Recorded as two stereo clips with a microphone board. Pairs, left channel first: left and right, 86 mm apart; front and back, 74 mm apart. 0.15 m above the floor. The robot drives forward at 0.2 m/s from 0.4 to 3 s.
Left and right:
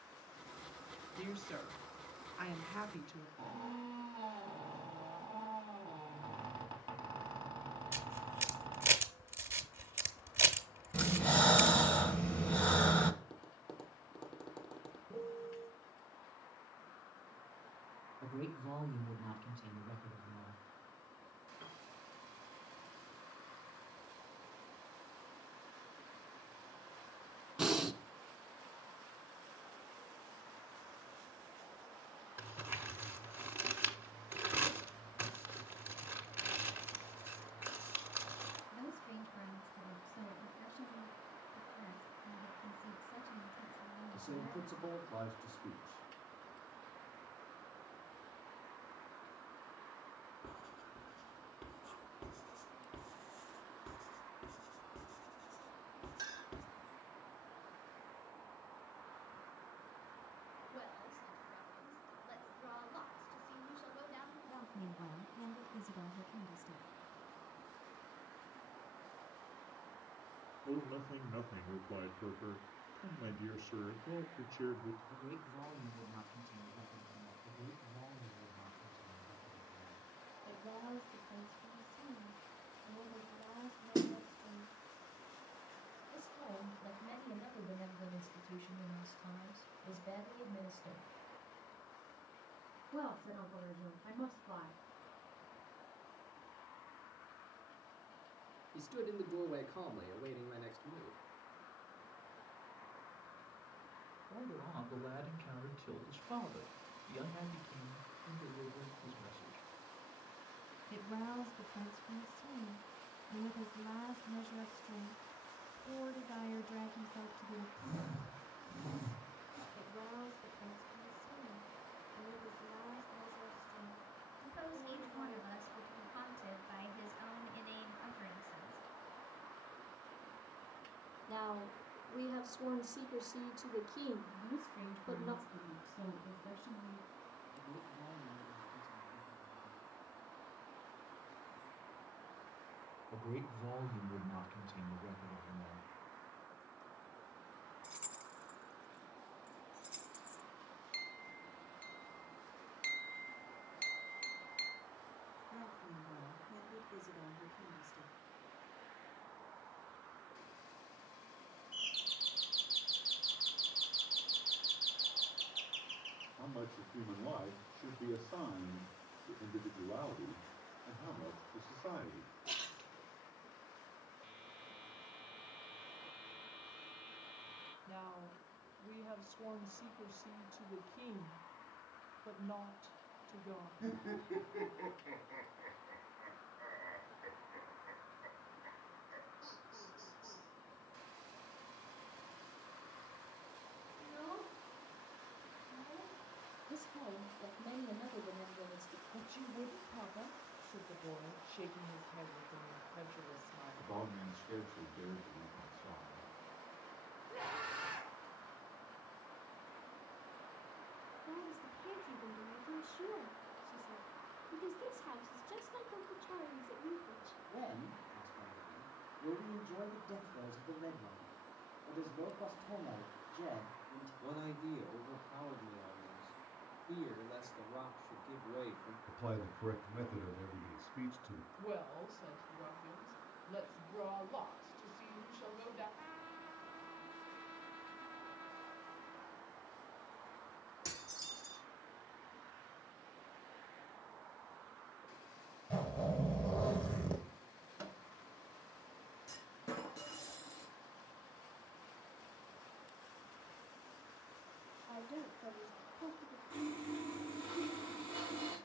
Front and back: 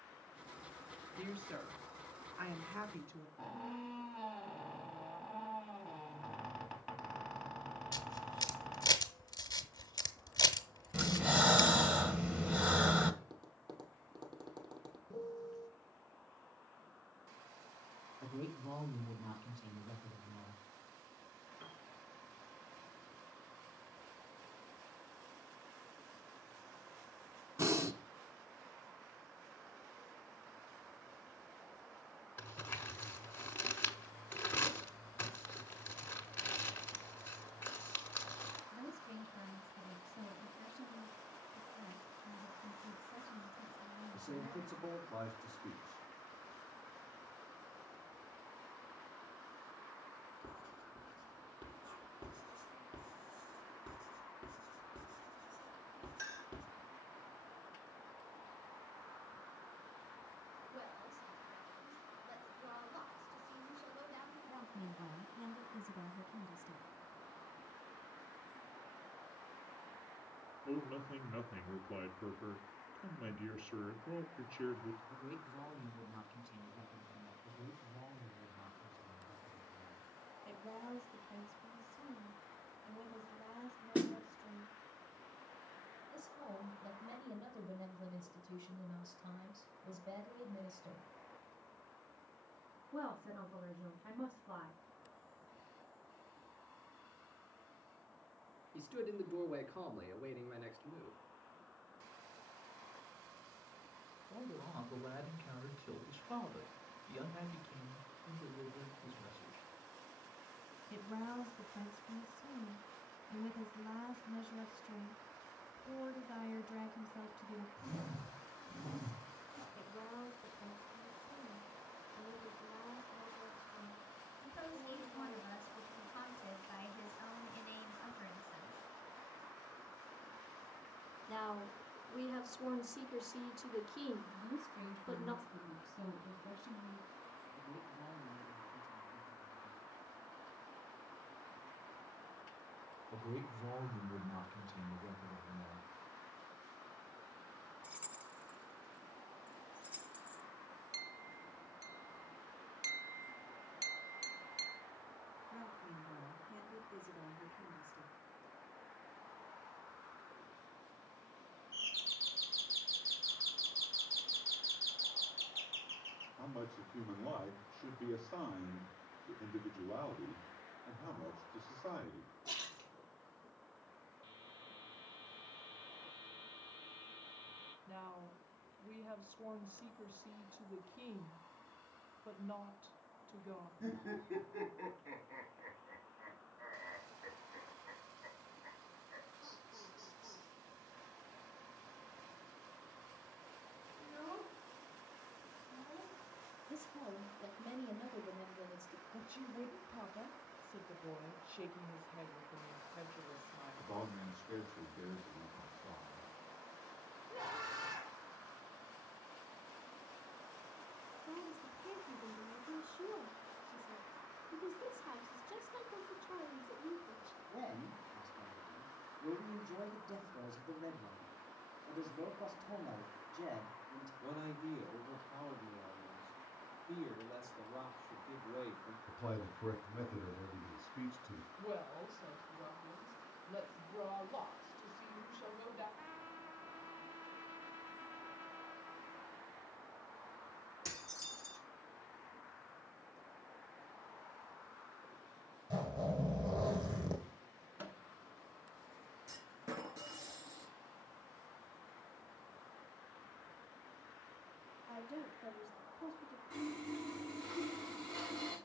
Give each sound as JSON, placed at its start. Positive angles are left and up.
{"t": 1.2, "sound": "a woman speaking", "azimuth_deg": -165, "distance_m": 1.1}
{"t": 3.4, "sound": "a squeak", "azimuth_deg": -100, "distance_m": 2.0}
{"t": 7.9, "sound": "a camera shutter", "azimuth_deg": -30, "distance_m": 0.9}
{"t": 10.9, "sound": "breathing", "azimuth_deg": 135, "distance_m": 1.0}
{"t": 13.2, "sound": "tapping", "azimuth_deg": 170, "distance_m": 1.3}
{"t": 15.1, "sound": "a piano", "azimuth_deg": -35, "distance_m": 1.0}
{"t": 18.2, "sound": "a man speaking", "azimuth_deg": -160, "distance_m": 4.0}
{"t": 21.6, "sound": "a piano", "azimuth_deg": -155, "distance_m": 2.5}
{"t": 27.6, "sound": "breathing", "azimuth_deg": -170, "distance_m": 1.0}
{"t": 32.4, "sound": "crumpling", "azimuth_deg": -45, "distance_m": 1.1}
{"t": 38.7, "sound": "a woman speaking", "azimuth_deg": 155, "distance_m": 2.5}
{"t": 44.1, "sound": "a man speaking", "azimuth_deg": -145, "distance_m": 6.0}
{"t": 50.4, "sound": "writing", "azimuth_deg": -175, "distance_m": 4.0}
{"t": 56.2, "sound": "a clink", "azimuth_deg": -135, "distance_m": 2.5}
{"t": 60.7, "sound": "a woman speaking", "azimuth_deg": 165, "distance_m": 2.5}
{"t": 64.5, "sound": "a woman speaking", "azimuth_deg": 135, "distance_m": 1.5}
{"t": 70.7, "sound": "a man speaking", "azimuth_deg": -110, "distance_m": 1.4}
{"t": 75.1, "sound": "a man speaking", "azimuth_deg": -115, "distance_m": 1.6}
{"t": 77.4, "sound": "a man speaking", "azimuth_deg": -145, "distance_m": 6.0}
{"t": 80.5, "sound": "a woman speaking", "azimuth_deg": -110, "distance_m": 3.0}
{"t": 84.0, "sound": "a snare drum", "azimuth_deg": -115, "distance_m": 2.0}
{"t": 86.1, "sound": "a woman speaking", "azimuth_deg": 160, "distance_m": 3.0}
{"t": 92.9, "sound": "a woman speaking", "azimuth_deg": -115, "distance_m": 5.0}
{"t": 98.7, "sound": "a man speaking", "azimuth_deg": -120, "distance_m": 1.9}
{"t": 104.3, "sound": "a man speaking", "azimuth_deg": -140, "distance_m": 1.6}
{"t": 110.9, "sound": "a woman speaking", "azimuth_deg": 145, "distance_m": 1.4}
{"t": 117.8, "sound": "a whoosh", "azimuth_deg": -150, "distance_m": 5.5}
{"t": 119.8, "sound": "a woman speaking", "azimuth_deg": -50, "distance_m": 1.4}
{"t": 124.4, "sound": "a woman speaking", "azimuth_deg": -50, "distance_m": 1.6}
{"t": 131.3, "sound": "a woman speaking", "azimuth_deg": -95, "distance_m": 1.6}
{"t": 134.4, "sound": "a woman speaking", "azimuth_deg": 150, "distance_m": 3.5}
{"t": 137.6, "sound": "a man speaking", "azimuth_deg": -140, "distance_m": 4.0}
{"t": 143.1, "sound": "a man speaking", "azimuth_deg": -165, "distance_m": 3.0}
{"t": 147.8, "sound": "keys jangling", "azimuth_deg": -145, "distance_m": 0.9}
{"t": 150.9, "sound": "a clink", "azimuth_deg": 160, "distance_m": 1.6}
{"t": 155.5, "sound": "a woman speaking", "azimuth_deg": -125, "distance_m": 2.0}
{"t": 161.7, "sound": "a doorbell", "azimuth_deg": -170, "distance_m": 2.0}
{"t": 166.4, "sound": "a man speaking", "azimuth_deg": -140, "distance_m": 5.5}
{"t": 172.4, "sound": "a splash", "azimuth_deg": -165, "distance_m": 4.0}
{"t": 174.2, "sound": "a buzzer", "azimuth_deg": -175, "distance_m": 2.0}
{"t": 177.9, "sound": "a woman speaking", "azimuth_deg": -135, "distance_m": 1.2}
{"t": 183.8, "sound": "laughter", "azimuth_deg": -145, "distance_m": 2.0}
{"t": 189.4, "sound": "laughter", "azimuth_deg": 170, "distance_m": 2.5}
{"t": 194.0, "sound": "a child speaking", "azimuth_deg": -170, "distance_m": 1.1}
{"t": 196.7, "sound": "a woman speaking", "azimuth_deg": -130, "distance_m": 3.0}
{"t": 199.1, "sound": "a woman speaking", "azimuth_deg": -130, "distance_m": 1.4}
{"t": 203.8, "sound": "a man speaking", "azimuth_deg": -160, "distance_m": 4.5}
{"t": 207.3, "sound": "a scream", "azimuth_deg": -165, "distance_m": 4.0}
{"t": 211.3, "sound": "a woman speaking", "azimuth_deg": -140, "distance_m": 1.1}
{"t": 217.5, "sound": "a man speaking", "azimuth_deg": -155, "distance_m": 6.0}
{"t": 224.2, "sound": "a man speaking", "azimuth_deg": -135, "distance_m": 4.5}
{"t": 229.1, "sound": "a man speaking", "azimuth_deg": -40, "distance_m": 1.1}
{"t": 231.6, "sound": "a woman speaking", "azimuth_deg": 180, "distance_m": 3.5}
{"t": 236.0, "sound": "a trumpet", "azimuth_deg": -140, "distance_m": 1.0}
{"t": 240.8, "sound": "dishes clattering", "azimuth_deg": -140, "distance_m": 4.5}
{"t": 245.7, "sound": "a zipper", "azimuth_deg": 165, "distance_m": 3.0}
{"t": 247.8, "sound": "a microwave", "azimuth_deg": -135, "distance_m": 1.3}
{"t": 249.3, "sound": "a clunk", "azimuth_deg": 140, "distance_m": 2.0}
{"t": 254.9, "sound": "a woman speaking", "azimuth_deg": -135, "distance_m": 4.5}
{"t": 256.5, "sound": "sawing", "azimuth_deg": -155, "distance_m": 6.5}